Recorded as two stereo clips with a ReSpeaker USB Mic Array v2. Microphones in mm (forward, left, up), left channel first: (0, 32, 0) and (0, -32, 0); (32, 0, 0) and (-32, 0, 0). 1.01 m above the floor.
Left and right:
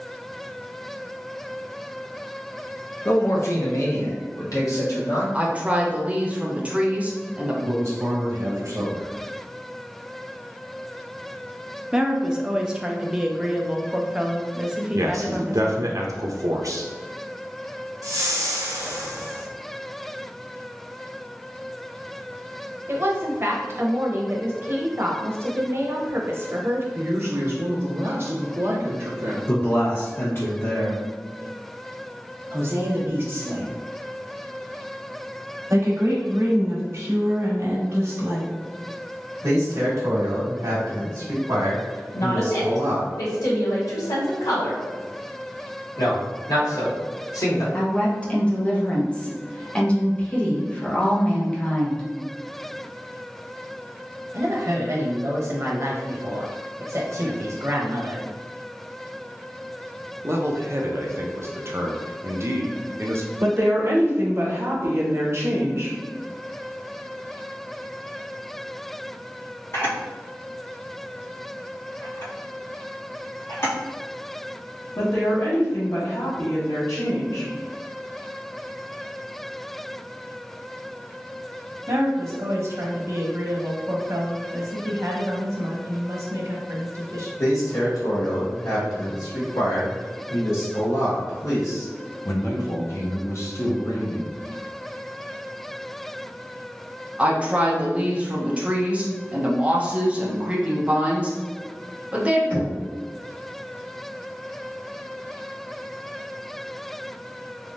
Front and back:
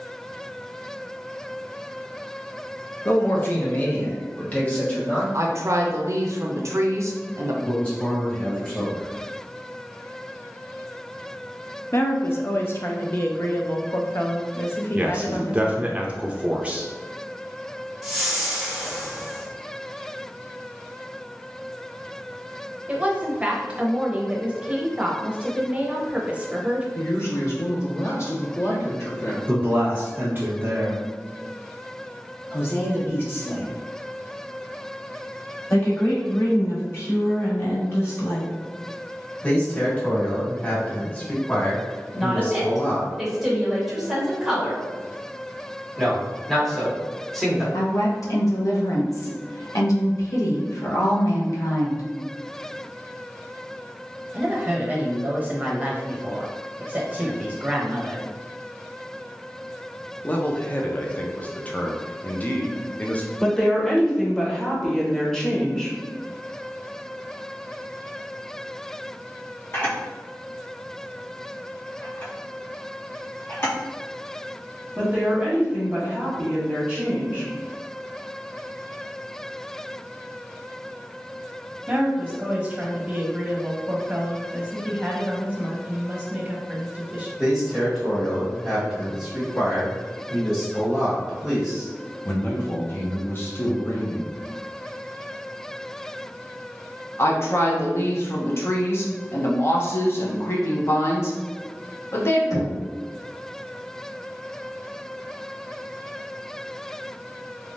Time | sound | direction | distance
3.0 | a man speaking | 45° left | 0.8 m
5.3 | a woman speaking | 155° right | 0.6 m
7.7 | a man speaking | 60° right | 1.8 m
11.9 | a woman speaking | 20° right | 0.5 m
14.9 | a man speaking | 110° right | 0.5 m
18.0 | a whoosh | 90° right | 1.2 m
22.9 | a woman speaking | 120° right | 0.8 m
26.9 | a man speaking | 40° right | 1.3 m
29.5 | a man speaking | 130° left | 0.9 m
32.5 | a man speaking | 45° right | 1.4 m
35.7 | a woman speaking | 50° right | 1.6 m
39.4 | a man speaking | 65° right | 1.7 m
42.1 | a woman speaking | 95° left | 1.5 m
46.0 | a man speaking | 85° left | 1.5 m
47.7 | a woman speaking | 20° left | 1.1 m
54.3 | a woman speaking | 120° right | 0.7 m
60.2 | a man speaking | 60° right | 0.6 m
63.4 | a woman speaking | 80° right | 1.1 m
69.7 | a camera shutter | 50° left | 1.8 m
75.0 | a woman speaking | 105° left | 1.5 m
81.9 | a woman speaking | 110° right | 0.8 m
87.4 | a man speaking | 85° left | 1.5 m
92.2 | a man speaking | 50° left | 1.1 m
97.2 | a woman speaking | 30° right | 0.9 m
102.5 | knocking | 20° left | 1.5 m